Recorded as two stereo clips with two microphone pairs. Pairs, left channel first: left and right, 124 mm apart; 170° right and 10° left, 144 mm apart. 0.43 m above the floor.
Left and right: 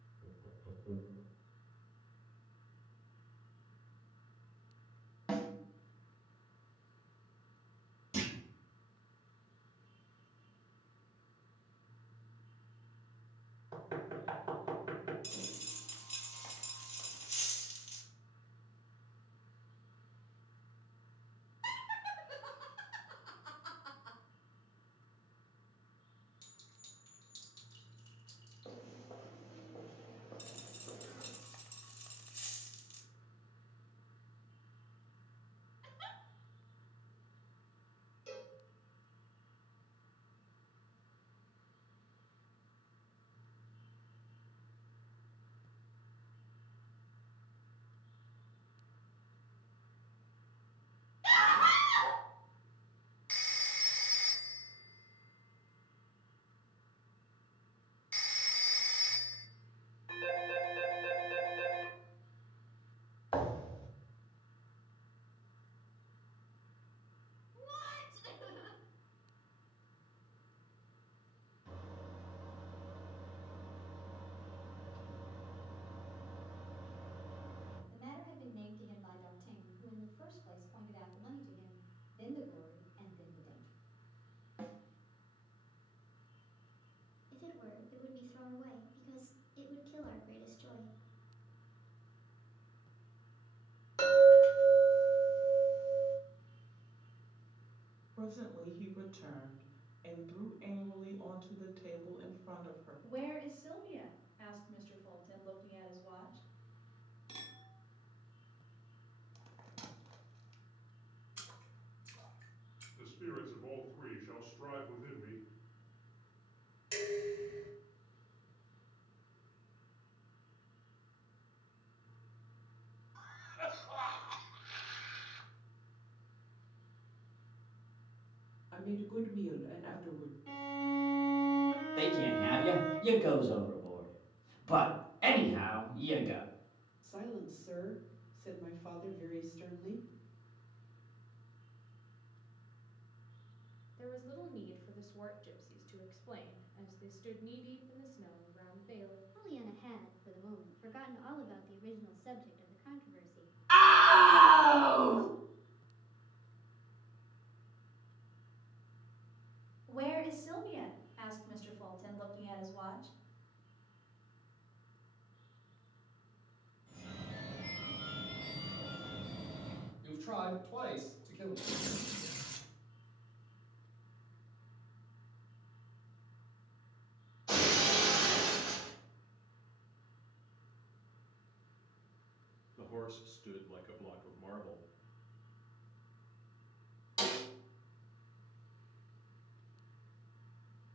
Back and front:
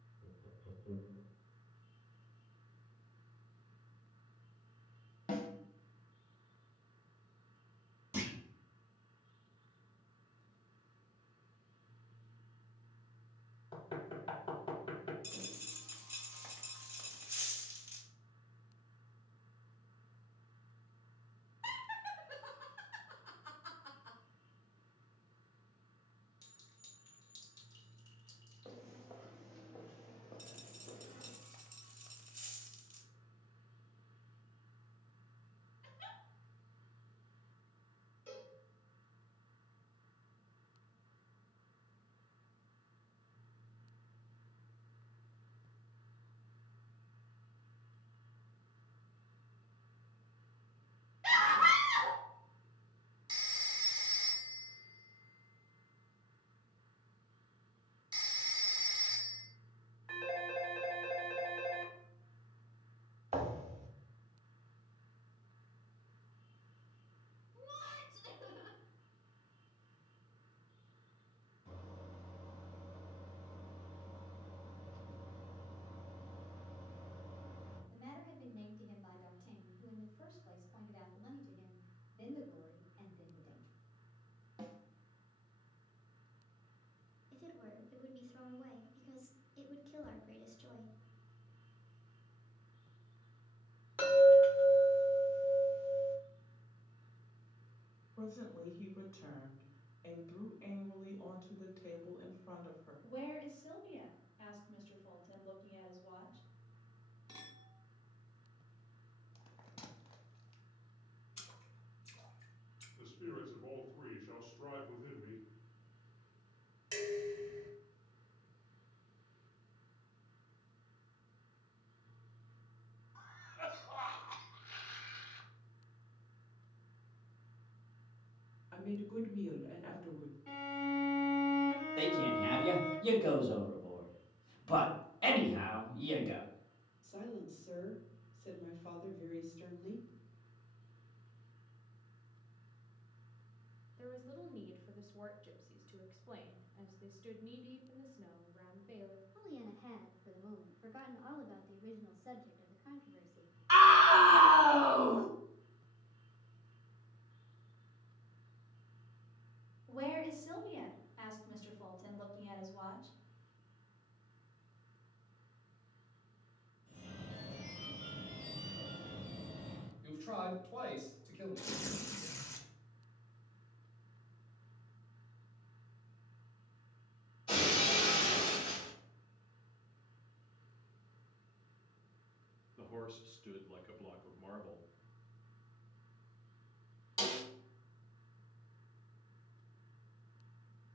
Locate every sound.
0.2 s laughter: 165° right, 1.6 m
5.3 s a snare drum: 170° left, 0.7 m
8.1 s a clunk: 85° left, 1.1 m
13.7 s knocking: 135° right, 0.7 m
15.2 s a dropped coin: 80° left, 0.9 m
21.6 s laughter: 70° left, 1.2 m
26.4 s a clink: 135° left, 1.2 m
28.6 s footsteps: 70° left, 1.3 m; by 31.4 s 160° left, 1.6 m
30.4 s a dropped coin: 20° left, 0.6 m
35.8 s a giggle: straight behind, 1.1 m
38.3 s a cowbell: 115° left, 1.4 m
51.2 s a scream: 90° left, 1.2 m
53.3 s a phone ringing: 25° left, 0.5 m
60.1 s a phone ringing: 95° left, 1.6 m
63.3 s a thud: 45° left, 0.7 m
67.5 s laughter: 45° left, 1.0 m
71.7 s a microwave: 170° right, 1.4 m
77.9 s a woman speaking: 135° left, 2 m
84.6 s a snare drum: 20° right, 0.5 m
87.3 s a woman speaking: 100° left, 1.1 m
90.0 s tapping: 75° left, 1.6 m
94.0 s a chime: 70° left, 1.2 m
98.2 s a woman speaking: 135° right, 0.8 m
103.0 s a woman speaking: 165° left, 1.3 m
107.3 s a clink: 70° left, 1.7 m
109.3 s a bell: 125° right, 0.6 m
111.4 s a splash: 155° right, 1.0 m
113.0 s a man speaking: 150° left, 1.7 m
116.9 s dishes clattering: 130° left, 2 m
123.2 s a cough: 155° left, 0.7 m
128.7 s a woman speaking: 110° left, 1.5 m
130.5 s a violin: 110° left, 1.9 m
132.0 s a man speaking: 140° left, 1.5 m
137.0 s a woman speaking: 170° left, 1.5 m
144.0 s a woman speaking: 75° left, 0.8 m
149.3 s a woman speaking: straight ahead, 0.8 m
153.7 s a scream: 30° left, 1.4 m
159.9 s a woman speaking: 140° left, 1.2 m
166.9 s a phone ringing: 165° left, 1.4 m
170.0 s a man speaking: 110° left, 2.0 m
171.6 s tearing paper: 125° left, 0.5 m
177.5 s breaking glass: 140° left, 1.3 m
182.8 s a man speaking: 80° left, 0.8 m
187.2 s a snare drum: 135° left, 1.8 m